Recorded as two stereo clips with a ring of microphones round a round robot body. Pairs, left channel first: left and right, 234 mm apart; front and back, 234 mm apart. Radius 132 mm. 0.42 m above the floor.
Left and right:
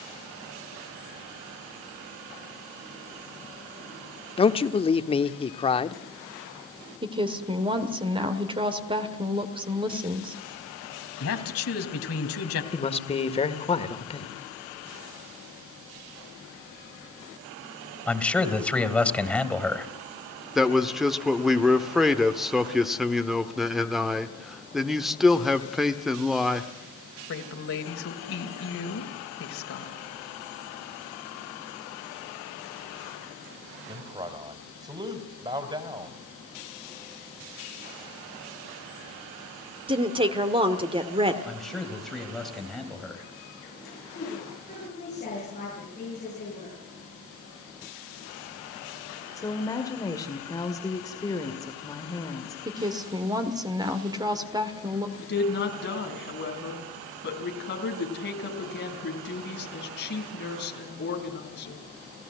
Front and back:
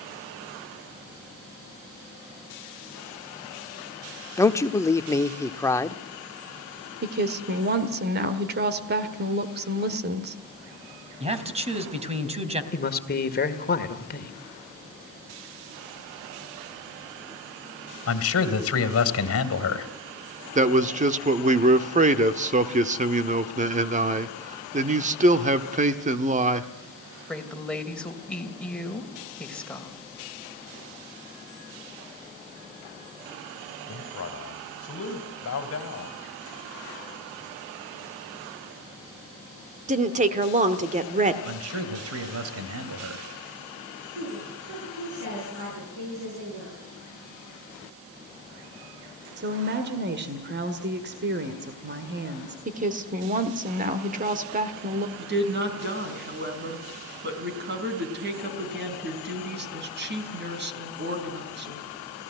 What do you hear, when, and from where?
4.4 s a man speaking: 60° left, 0.9 m
7.0 s a woman speaking: 150° right, 1.4 m
11.2 s a man speaking: 120° left, 3 m
12.7 s a man speaking: 35° left, 1.8 m
18.1 s a man speaking: 5° left, 2 m
20.6 s a man speaking: 175° right, 1.0 m
27.3 s a woman speaking: 85° left, 2.5 m
33.9 s a man speaking: 30° right, 2.5 m
39.9 s a woman speaking: 145° right, 1.2 m
41.5 s a man speaking: straight behind, 1.9 m
44.1 s a woman speaking: 155° left, 9.5 m
49.4 s a woman speaking: 160° left, 1.8 m
52.6 s a woman speaking: 155° right, 1.6 m
55.2 s a woman speaking: 140° left, 4 m